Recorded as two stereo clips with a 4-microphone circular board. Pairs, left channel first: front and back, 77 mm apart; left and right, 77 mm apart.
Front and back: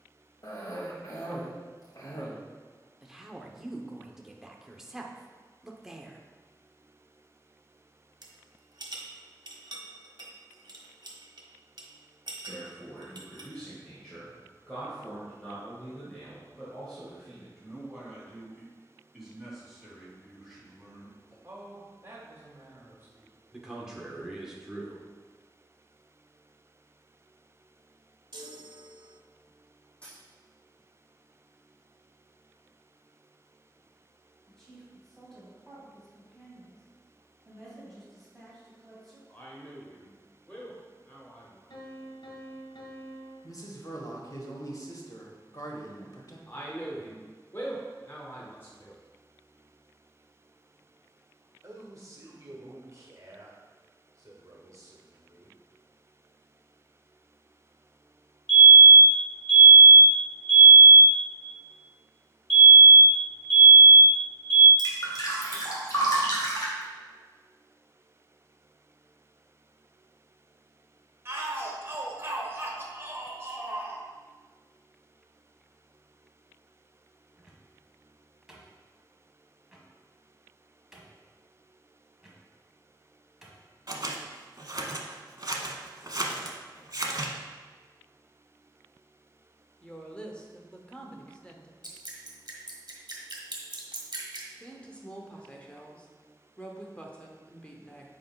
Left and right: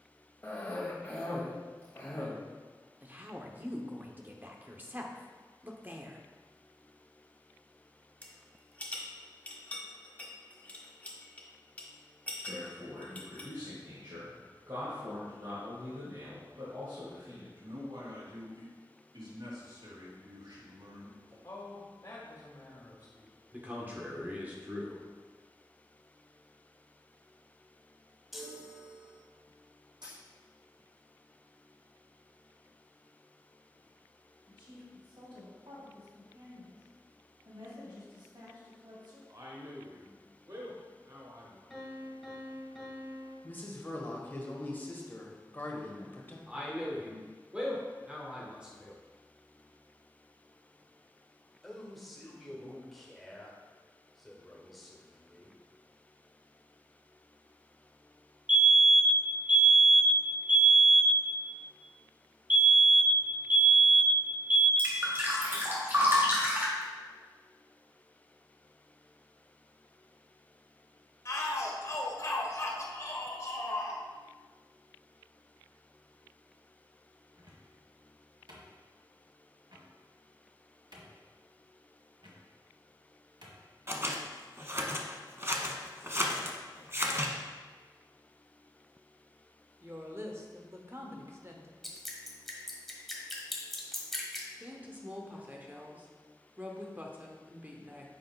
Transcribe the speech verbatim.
But how are you going to get back yourself? Look there. Therefore, in producing nature, God formed not only the male, but also the female. To know why I do is necessary that you should learn. Oh, that was a manner of speaking. The contrary is true. The chief consulted a part with his companions. The messengers dispatched to collect. I knew you. Well, now I know. Missus Verloc, his only sister, guardian, and protector. I know him. Well, now I must know. Oh, Sylvia won't care, said Rose soothingly. Your list of the common extent. Get into small pate shells, rub with butter and beaten egg.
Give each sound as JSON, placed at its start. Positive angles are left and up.
{"t": 0.4, "sound": "a cough", "azimuth_deg": 25, "distance_m": 1.7}
{"t": 3.0, "sound": "a woman speaking", "azimuth_deg": -105, "distance_m": 0.8}
{"t": 8.2, "sound": "a rattle", "azimuth_deg": 160, "distance_m": 1.2}
{"t": 12.5, "sound": "a man speaking", "azimuth_deg": -80, "distance_m": 2.5}
{"t": 17.6, "sound": "a man speaking", "azimuth_deg": -95, "distance_m": 3.5}
{"t": 21.4, "sound": "a man speaking", "azimuth_deg": 130, "distance_m": 2.0}
{"t": 23.5, "sound": "a man speaking", "azimuth_deg": -105, "distance_m": 1.4}
{"t": 28.3, "sound": "a chime", "azimuth_deg": -175, "distance_m": 1.1}
{"t": 30.0, "sound": "a dropped coin", "azimuth_deg": -75, "distance_m": 3.5}
{"t": 34.5, "sound": "a woman speaking", "azimuth_deg": -85, "distance_m": 2.5}
{"t": 39.3, "sound": "a man speaking", "azimuth_deg": -65, "distance_m": 1.4}
{"t": 41.7, "sound": "a piano", "azimuth_deg": 0, "distance_m": 1.4}
{"t": 43.4, "sound": "a man speaking", "azimuth_deg": 30, "distance_m": 1.5}
{"t": 46.5, "sound": "a man speaking", "azimuth_deg": -25, "distance_m": 1.1}
{"t": 51.6, "sound": "a man speaking", "azimuth_deg": 180, "distance_m": 1.7}
{"t": 58.5, "sound": "a fire alarm", "azimuth_deg": -75, "distance_m": 2.0}
{"t": 64.8, "sound": "dripping", "azimuth_deg": -30, "distance_m": 2.5}
{"t": 71.2, "sound": "a shout", "azimuth_deg": 130, "distance_m": 1.5}
{"t": 77.4, "sound": "a cupboard door", "azimuth_deg": -100, "distance_m": 1.3}
{"t": 83.9, "sound": "scissors", "azimuth_deg": -145, "distance_m": 0.9}
{"t": 89.8, "sound": "a woman speaking", "azimuth_deg": -70, "distance_m": 0.9}
{"t": 91.8, "sound": "dripping", "azimuth_deg": 180, "distance_m": 1.5}
{"t": 94.6, "sound": "a woman speaking", "azimuth_deg": -55, "distance_m": 0.8}